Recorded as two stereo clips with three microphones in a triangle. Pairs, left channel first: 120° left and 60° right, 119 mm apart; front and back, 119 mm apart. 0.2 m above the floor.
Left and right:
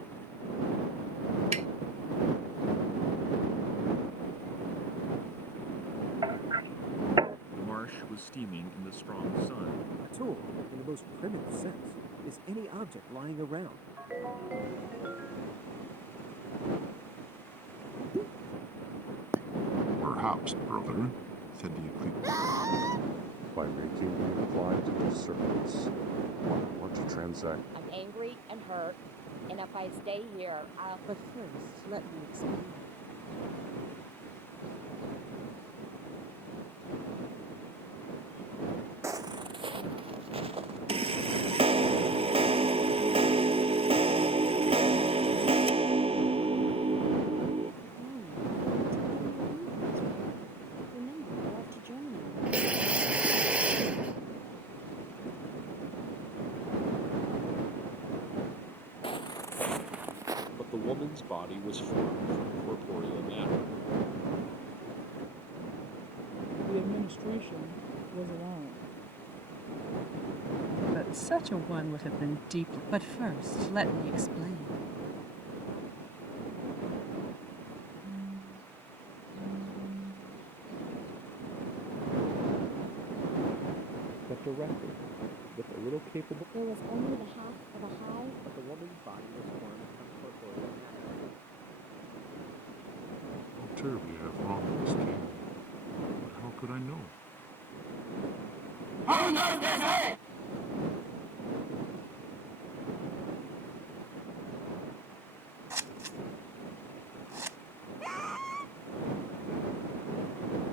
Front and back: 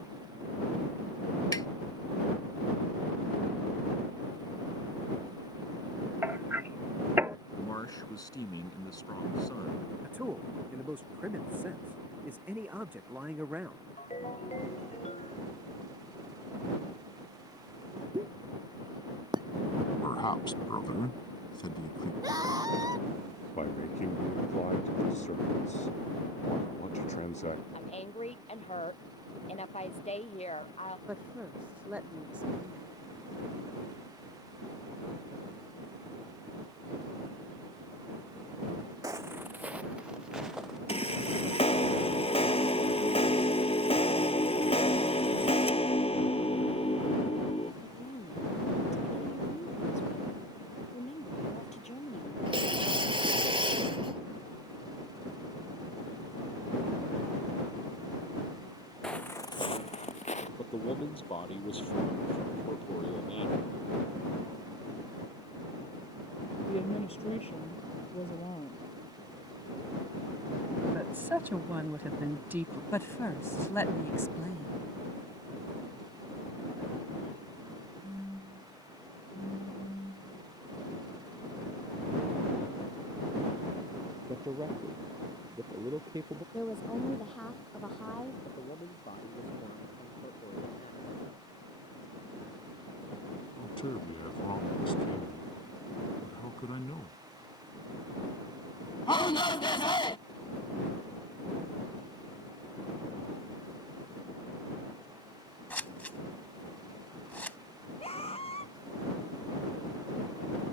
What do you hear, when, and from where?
1.5 s tapping: 55° right
6.2 s hammering: 110° right
7.6 s a man speaking: 50° left
10.0 s a man speaking: 105° right
14.0 s a ringtone: 15° left
18.1 s a pop: 130° right
20.0 s a man speaking: 15° left
22.2 s a scream: 125° right
23.6 s a man speaking: 10° right
27.7 s a woman speaking: 25° right
31.1 s a woman speaking: 100° right
39.0 s footsteps: 125° right; by 40.8 s 95° right
40.9 s a chime: 30° right
47.8 s a woman speaking: 10° left
52.5 s a whoosh: 140° right
59.0 s footsteps: 85° left; by 60.5 s 10° right
60.6 s a man speaking: 35° left
66.7 s a woman speaking: 25° right
70.9 s a woman speaking: 145° right
72.9 s a woman speaking: 10° left
78.0 s a phone buzzing: 75° right
84.3 s a man speaking: 125° right
86.5 s a woman speaking: 85° right
88.5 s a man speaking: 5° right
93.6 s a man speaking: 15° left
99.1 s a shout: 5° left
105.7 s scissors: 50° right
108.0 s a scream: 35° left